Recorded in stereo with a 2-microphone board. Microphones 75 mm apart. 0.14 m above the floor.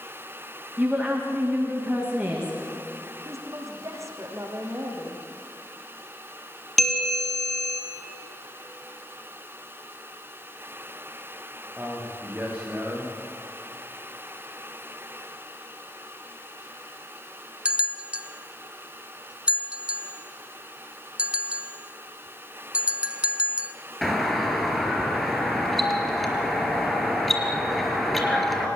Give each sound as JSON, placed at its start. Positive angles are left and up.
{"t": 0.8, "sound": "a woman speaking", "side_deg": -20, "distance_m": 8.0}
{"t": 3.2, "sound": "a woman speaking", "side_deg": -45, "distance_m": 7.0}
{"t": 6.8, "sound": "a bell", "side_deg": 5, "distance_m": 4.0}
{"t": 11.8, "sound": "a man speaking", "side_deg": -15, "distance_m": 9.5}
{"t": 17.6, "sound": "a bell", "side_deg": -15, "distance_m": 0.8}
{"t": 24.0, "sound": "a doorbell", "side_deg": 0, "distance_m": 3.5}